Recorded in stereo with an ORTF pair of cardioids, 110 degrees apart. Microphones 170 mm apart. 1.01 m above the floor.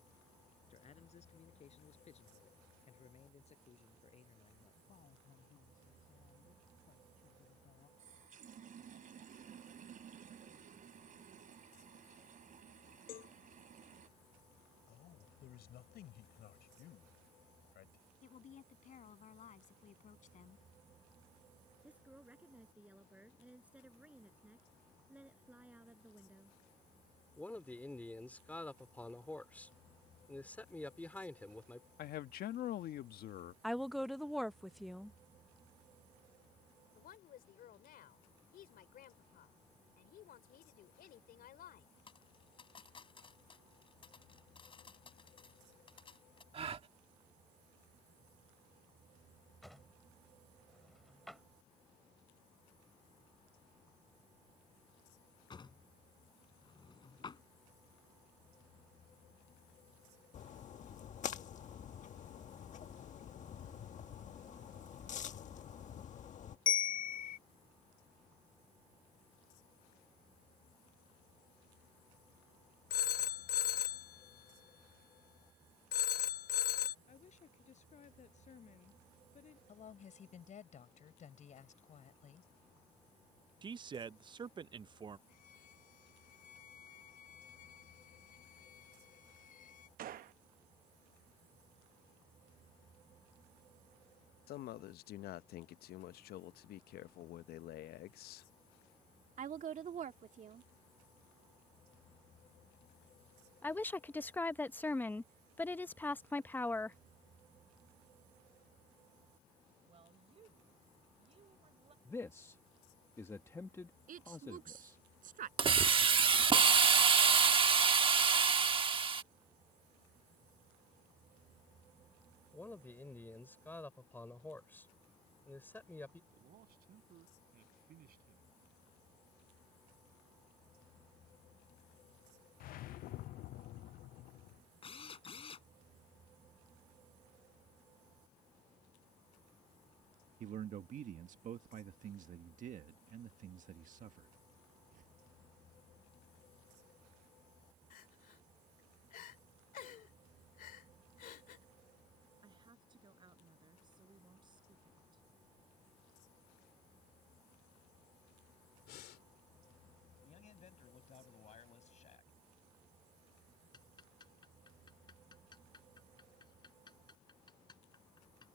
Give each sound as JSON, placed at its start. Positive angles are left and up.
{"t": 0.7, "sound": "a man speaking", "azimuth_deg": 40}
{"t": 4.9, "sound": "a man speaking", "azimuth_deg": 50}
{"t": 8.0, "sound": "a running tap", "azimuth_deg": -50}
{"t": 13.1, "sound": "a cowbell", "azimuth_deg": 55}
{"t": 14.9, "sound": "a man speaking", "azimuth_deg": 70}
{"t": 18.2, "sound": "a woman speaking", "azimuth_deg": 45}
{"t": 21.8, "sound": "a woman speaking", "azimuth_deg": -10}
{"t": 27.4, "sound": "a man speaking", "azimuth_deg": 10}
{"t": 32.0, "sound": "a man speaking", "azimuth_deg": 65}
{"t": 33.6, "sound": "a woman speaking", "azimuth_deg": 0}
{"t": 37.0, "sound": "a woman speaking", "azimuth_deg": 60}
{"t": 42.1, "sound": "a dropped coin", "azimuth_deg": 30}
{"t": 46.5, "sound": "a gasp", "azimuth_deg": -40}
{"t": 49.6, "sound": "a drawer", "azimuth_deg": 0}
{"t": 55.5, "sound": "a drawer", "azimuth_deg": 30}
{"t": 60.3, "sound": "a splash", "azimuth_deg": 45}
{"t": 66.7, "sound": "a bell", "azimuth_deg": 55}
{"t": 72.9, "sound": "a phone ringing", "azimuth_deg": 60}
{"t": 77.0, "sound": "a woman speaking", "azimuth_deg": 45}
{"t": 79.7, "sound": "a woman speaking", "azimuth_deg": 45}
{"t": 83.6, "sound": "a man speaking", "azimuth_deg": -30}
{"t": 85.3, "sound": "a violin", "azimuth_deg": 50}
{"t": 90.0, "sound": "a gunshot", "azimuth_deg": -60}
{"t": 94.5, "sound": "a man speaking", "azimuth_deg": 65}
{"t": 99.4, "sound": "a woman speaking", "azimuth_deg": -50}
{"t": 103.6, "sound": "a woman speaking", "azimuth_deg": 10}
{"t": 109.9, "sound": "a woman speaking", "azimuth_deg": -35}
{"t": 112.0, "sound": "a man speaking", "azimuth_deg": 15}
{"t": 114.1, "sound": "a woman speaking", "azimuth_deg": -55}
{"t": 115.6, "sound": "a hiss", "azimuth_deg": -35}
{"t": 122.5, "sound": "a man speaking", "azimuth_deg": 10}
{"t": 126.3, "sound": "a man speaking", "azimuth_deg": -65}
{"t": 132.6, "sound": "a whoosh", "azimuth_deg": 60}
{"t": 134.8, "sound": "a drill", "azimuth_deg": 35}
{"t": 140.4, "sound": "a man speaking", "azimuth_deg": -50}
{"t": 144.9, "sound": "a whoosh", "azimuth_deg": -50}
{"t": 147.9, "sound": "crying", "azimuth_deg": 55}
{"t": 152.4, "sound": "a woman speaking", "azimuth_deg": -25}
{"t": 158.8, "sound": "breathing", "azimuth_deg": 70}
{"t": 160.2, "sound": "a man speaking", "azimuth_deg": 45}
{"t": 163.7, "sound": "ticking", "azimuth_deg": 25}